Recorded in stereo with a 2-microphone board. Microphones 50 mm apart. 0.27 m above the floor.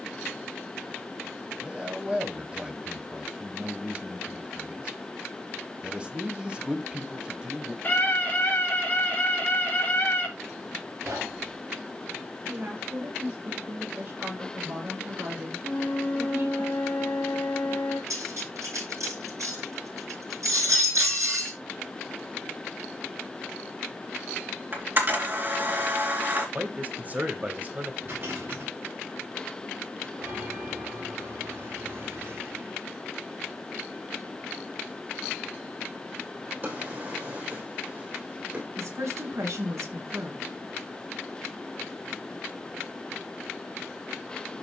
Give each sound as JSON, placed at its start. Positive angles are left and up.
{"t": 1.6, "sound": "a man speaking", "side_deg": -20, "distance_m": 1.3}
{"t": 7.8, "sound": "a scream", "side_deg": 35, "distance_m": 4.5}
{"t": 11.1, "sound": "knocking", "side_deg": -80, "distance_m": 5.0}
{"t": 12.5, "sound": "a woman speaking", "side_deg": -55, "distance_m": 6.0}
{"t": 15.6, "sound": "a flute", "side_deg": 30, "distance_m": 3.0}
{"t": 18.1, "sound": "cutlery clinking", "side_deg": -80, "distance_m": 7.5}
{"t": 24.7, "sound": "a camera shutter", "side_deg": -35, "distance_m": 3.0}
{"t": 26.6, "sound": "a man speaking", "side_deg": -30, "distance_m": 1.0}
{"t": 28.0, "sound": "a rattle", "side_deg": -50, "distance_m": 6.0}
{"t": 30.2, "sound": "a chime", "side_deg": -55, "distance_m": 7.0}
{"t": 36.6, "sound": "a drawer", "side_deg": -35, "distance_m": 3.5}
{"t": 38.8, "sound": "a woman speaking", "side_deg": -65, "distance_m": 2.5}